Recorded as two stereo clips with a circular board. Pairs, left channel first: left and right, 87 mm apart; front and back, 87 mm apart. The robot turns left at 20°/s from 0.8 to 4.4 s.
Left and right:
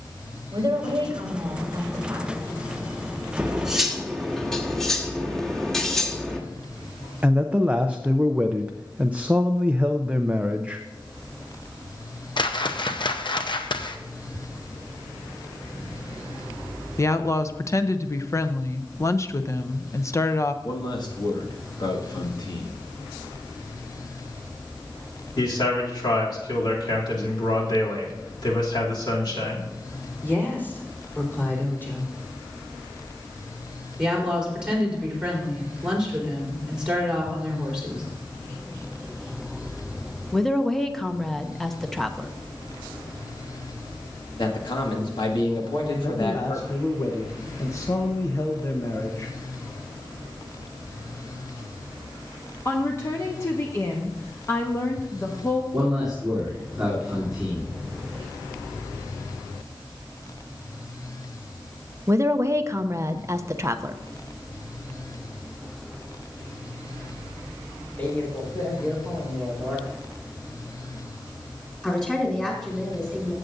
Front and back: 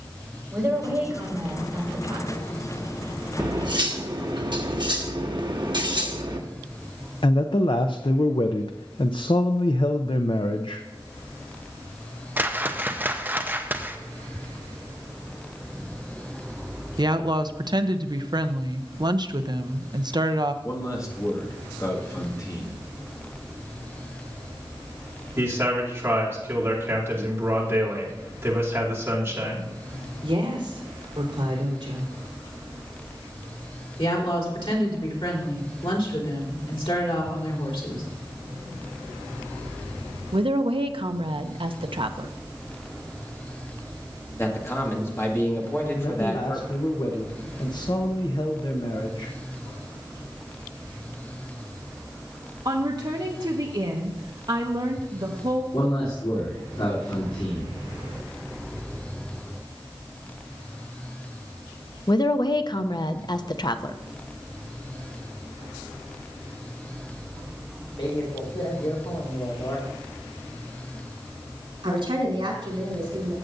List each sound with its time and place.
0.5 s a woman speaking: 130° right, 4 m; by 2.4 s 165° right, 4 m
3.4 s cutlery clinking: 165° right, 1.3 m; by 6.4 s 175° left, 1.3 m
7.2 s a man speaking: 15° right, 0.5 m
12.4 s a whoosh: 115° left, 0.8 m
17.0 s a woman speaking: 145° left, 0.6 m
20.6 s a man speaking: 55° left, 1.9 m
25.4 s a man speaking: 120° left, 3 m
30.2 s a woman speaking: 155° left, 3.5 m
34.0 s a woman speaking: 10° right, 4 m
40.3 s a woman speaking: 175° left, 0.7 m
44.4 s a man speaking: 60° left, 1.8 m
45.9 s a man speaking: 35° left, 1.1 m
52.6 s a woman speaking: 150° left, 0.9 m
55.7 s a man speaking: 5° right, 3 m
62.1 s a woman speaking: 35° right, 0.7 m
68.0 s a man speaking: 20° left, 4.5 m
71.8 s a woman speaking: 170° left, 4 m